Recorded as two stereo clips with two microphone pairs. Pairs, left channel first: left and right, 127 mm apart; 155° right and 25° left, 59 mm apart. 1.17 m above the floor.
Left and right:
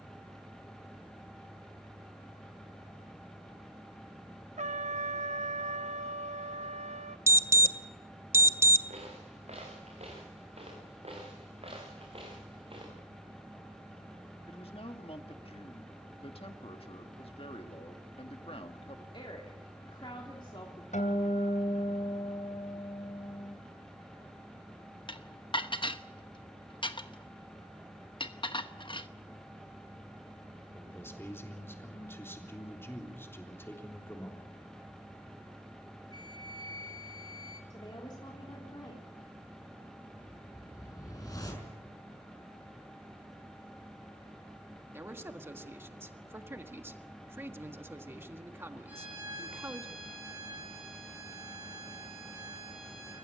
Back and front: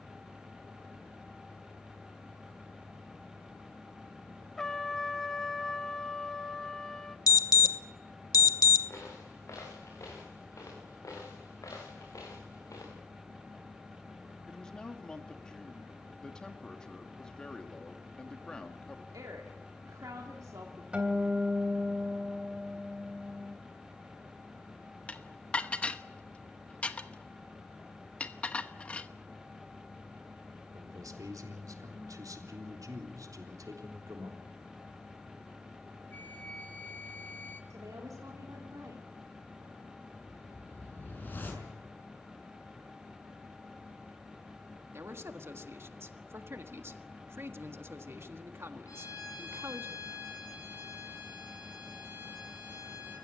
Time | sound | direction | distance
4.6 | a trumpet | 75° right | 0.9 m
7.3 | an alarm | 160° right | 1.0 m
8.9 | footsteps | 120° right | 8 m
14.5 | a man speaking | 130° left | 1.7 m
19.1 | a woman speaking | 35° left | 2.5 m
20.9 | a guitar | 95° left | 3 m
25.1 | dishes clattering | 135° left | 0.9 m
30.7 | a man speaking | 15° left | 3.5 m
36.1 | a flute | 145° left | 5.5 m
37.7 | a woman speaking | 30° left | 3.5 m
40.1 | a whoosh | 145° left | 6 m
44.9 | a man speaking | 20° right | 1.6 m
48.9 | a violin | 170° right | 7.5 m